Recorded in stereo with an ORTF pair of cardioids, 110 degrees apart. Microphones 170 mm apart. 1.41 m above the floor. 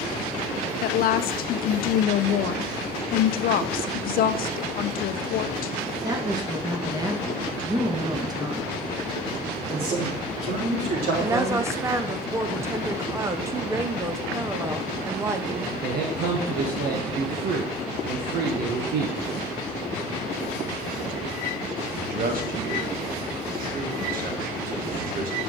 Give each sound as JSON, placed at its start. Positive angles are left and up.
{"t": 0.8, "sound": "a woman speaking", "azimuth_deg": 60, "distance_m": 0.7}
{"t": 6.0, "sound": "a woman speaking", "azimuth_deg": -25, "distance_m": 1.6}
{"t": 9.7, "sound": "a man speaking", "azimuth_deg": -65, "distance_m": 3.5}
{"t": 11.2, "sound": "a woman speaking", "azimuth_deg": -15, "distance_m": 0.6}
{"t": 15.8, "sound": "a man speaking", "azimuth_deg": -70, "distance_m": 1.2}
{"t": 21.9, "sound": "a man speaking", "azimuth_deg": -55, "distance_m": 2.0}